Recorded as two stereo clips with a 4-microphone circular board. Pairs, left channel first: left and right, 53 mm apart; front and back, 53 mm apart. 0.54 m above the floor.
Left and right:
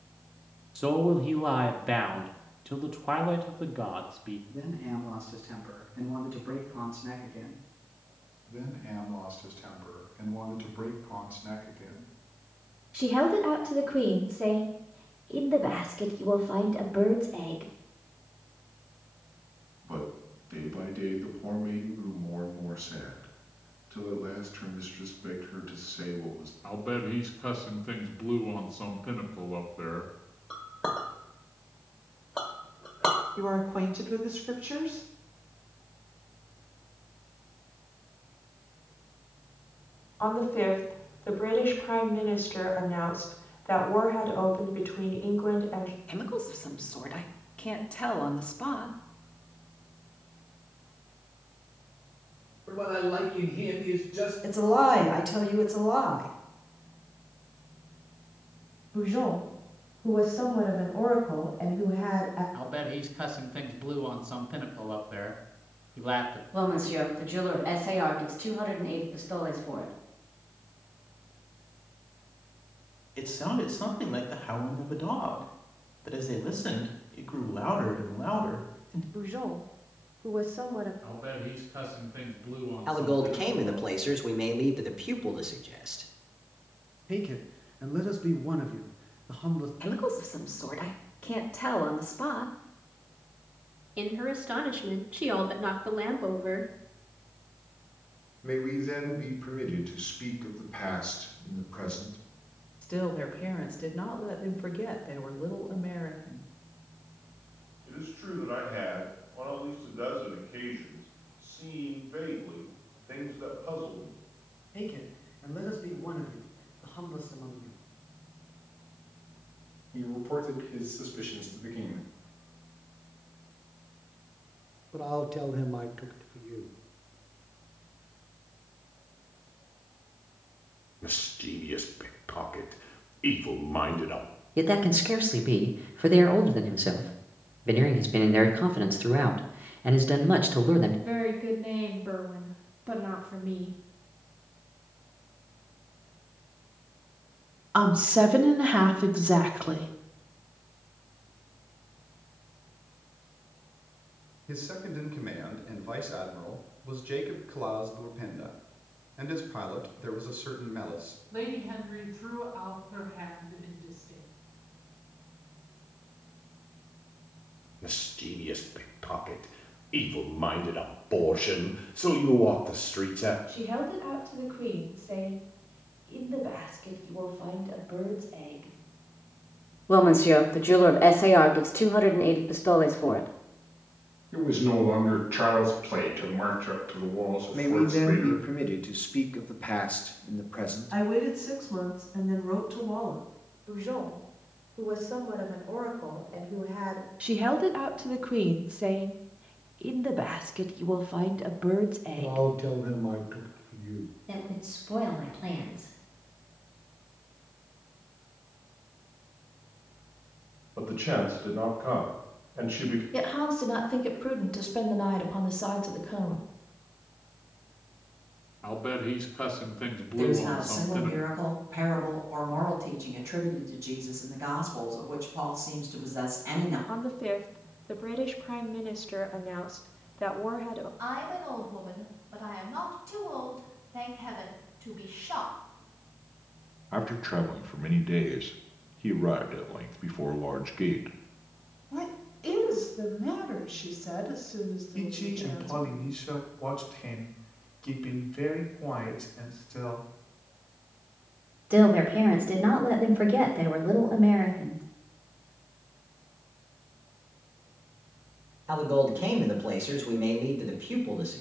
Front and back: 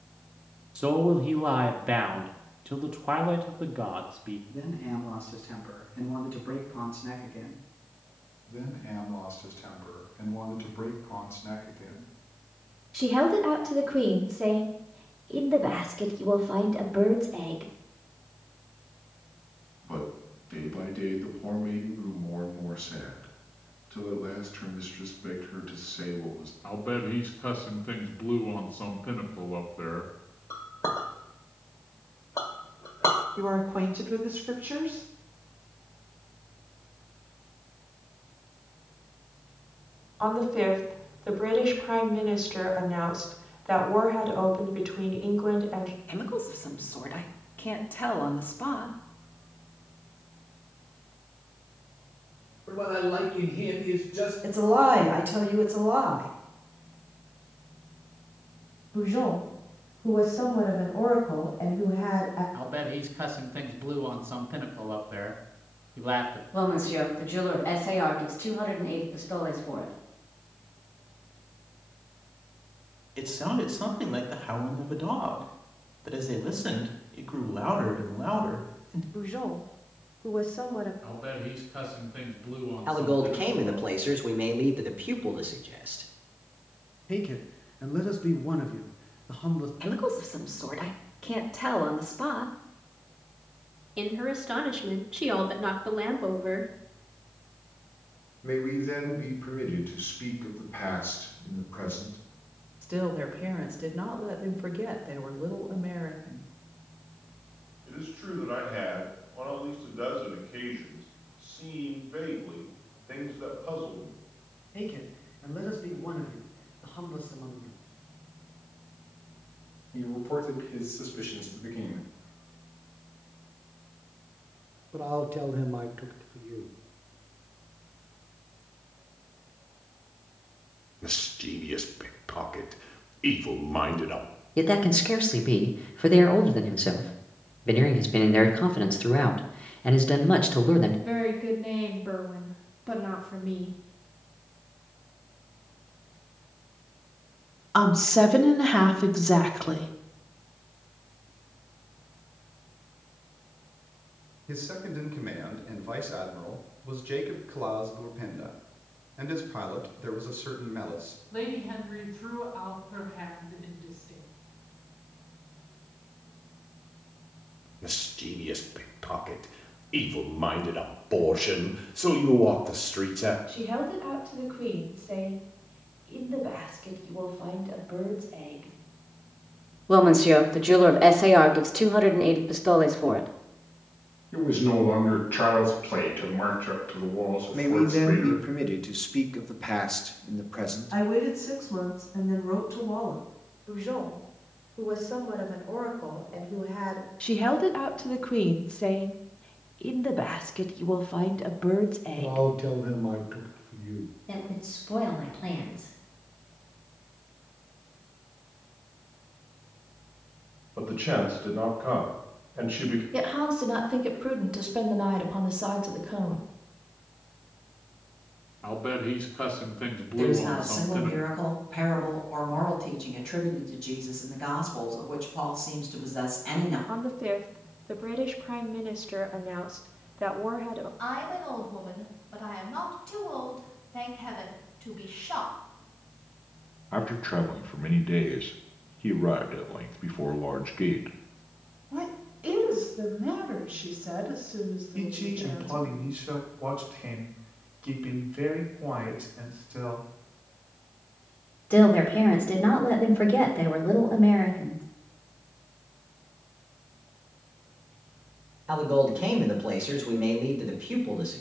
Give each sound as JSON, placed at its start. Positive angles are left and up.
{"t": 0.8, "sound": "a man speaking", "azimuth_deg": -145, "distance_m": 0.6}
{"t": 4.5, "sound": "a man speaking", "azimuth_deg": -55, "distance_m": 4.0}
{"t": 8.5, "sound": "a man speaking", "azimuth_deg": -35, "distance_m": 2.5}
{"t": 12.9, "sound": "a woman speaking", "azimuth_deg": -115, "distance_m": 1.2}
{"t": 19.8, "sound": "a man speaking", "azimuth_deg": -70, "distance_m": 3.5}
{"t": 26.6, "sound": "a man speaking", "azimuth_deg": -5, "distance_m": 1.0}
{"t": 30.5, "sound": "a clink", "azimuth_deg": 5, "distance_m": 1.5}
{"t": 33.4, "sound": "a woman speaking", "azimuth_deg": -135, "distance_m": 1.2}
{"t": 40.2, "sound": "a woman speaking", "azimuth_deg": 95, "distance_m": 1.5}
{"t": 46.1, "sound": "a woman speaking", "azimuth_deg": 30, "distance_m": 0.9}
{"t": 52.7, "sound": "a man speaking", "azimuth_deg": -15, "distance_m": 2.5}
{"t": 54.4, "sound": "a woman speaking", "azimuth_deg": -170, "distance_m": 1.1}
{"t": 58.9, "sound": "a woman speaking", "azimuth_deg": -10, "distance_m": 2.5}
{"t": 62.5, "sound": "a man speaking", "azimuth_deg": -145, "distance_m": 1.3}
{"t": 66.5, "sound": "a woman speaking", "azimuth_deg": -45, "distance_m": 3.0}
{"t": 73.2, "sound": "a man speaking", "azimuth_deg": 120, "distance_m": 1.3}
{"t": 79.1, "sound": "a woman speaking", "azimuth_deg": -60, "distance_m": 0.9}
{"t": 81.0, "sound": "a man speaking", "azimuth_deg": -100, "distance_m": 3.0}
{"t": 82.9, "sound": "a man speaking", "azimuth_deg": -160, "distance_m": 1.0}
{"t": 87.1, "sound": "a man speaking", "azimuth_deg": -45, "distance_m": 0.7}
{"t": 89.8, "sound": "a woman speaking", "azimuth_deg": 85, "distance_m": 1.1}
{"t": 94.0, "sound": "a woman speaking", "azimuth_deg": -120, "distance_m": 1.0}
{"t": 98.4, "sound": "a man speaking", "azimuth_deg": 20, "distance_m": 1.7}
{"t": 102.8, "sound": "a woman speaking", "azimuth_deg": 135, "distance_m": 1.0}
{"t": 107.9, "sound": "a man speaking", "azimuth_deg": -110, "distance_m": 2.5}
{"t": 114.7, "sound": "a man speaking", "azimuth_deg": 40, "distance_m": 1.2}
{"t": 119.9, "sound": "a man speaking", "azimuth_deg": -45, "distance_m": 3.0}
{"t": 124.9, "sound": "a man speaking", "azimuth_deg": -175, "distance_m": 0.9}
{"t": 131.0, "sound": "a man speaking", "azimuth_deg": 70, "distance_m": 1.0}
{"t": 134.6, "sound": "a man speaking", "azimuth_deg": -60, "distance_m": 0.9}
{"t": 141.1, "sound": "a woman speaking", "azimuth_deg": -95, "distance_m": 1.0}
{"t": 147.7, "sound": "a woman speaking", "azimuth_deg": -75, "distance_m": 0.8}
{"t": 154.5, "sound": "a man speaking", "azimuth_deg": -135, "distance_m": 1.8}
{"t": 161.3, "sound": "a woman speaking", "azimuth_deg": -75, "distance_m": 3.5}
{"t": 167.8, "sound": "a man speaking", "azimuth_deg": 85, "distance_m": 1.2}
{"t": 173.5, "sound": "a woman speaking", "azimuth_deg": -120, "distance_m": 2.5}
{"t": 179.9, "sound": "a woman speaking", "azimuth_deg": 90, "distance_m": 0.9}
{"t": 184.3, "sound": "a man speaking", "azimuth_deg": -55, "distance_m": 3.0}
{"t": 187.5, "sound": "a man speaking", "azimuth_deg": 70, "distance_m": 0.7}
{"t": 190.9, "sound": "a woman speaking", "azimuth_deg": -20, "distance_m": 4.0}
{"t": 193.7, "sound": "a woman speaking", "azimuth_deg": -85, "distance_m": 1.8}
{"t": 197.2, "sound": "a woman speaking", "azimuth_deg": -50, "distance_m": 0.7}
{"t": 202.2, "sound": "a man speaking", "azimuth_deg": -110, "distance_m": 2.0}
{"t": 204.3, "sound": "a woman speaking", "azimuth_deg": -50, "distance_m": 1.4}
{"t": 210.8, "sound": "a man speaking", "azimuth_deg": -120, "distance_m": 2.5}
{"t": 213.1, "sound": "a woman speaking", "azimuth_deg": 140, "distance_m": 1.2}
{"t": 218.6, "sound": "a man speaking", "azimuth_deg": 35, "distance_m": 1.2}
{"t": 220.2, "sound": "a woman speaking", "azimuth_deg": -75, "distance_m": 3.0}
{"t": 226.9, "sound": "a woman speaking", "azimuth_deg": 170, "distance_m": 0.7}
{"t": 231.0, "sound": "a woman speaking", "azimuth_deg": -75, "distance_m": 3.0}
{"t": 236.9, "sound": "a man speaking", "azimuth_deg": -15, "distance_m": 0.7}
{"t": 241.9, "sound": "a woman speaking", "azimuth_deg": 165, "distance_m": 1.3}
{"t": 244.9, "sound": "a man speaking", "azimuth_deg": 155, "distance_m": 1.2}
{"t": 251.7, "sound": "a woman speaking", "azimuth_deg": -50, "distance_m": 1.6}
{"t": 258.7, "sound": "a man speaking", "azimuth_deg": -115, "distance_m": 2.0}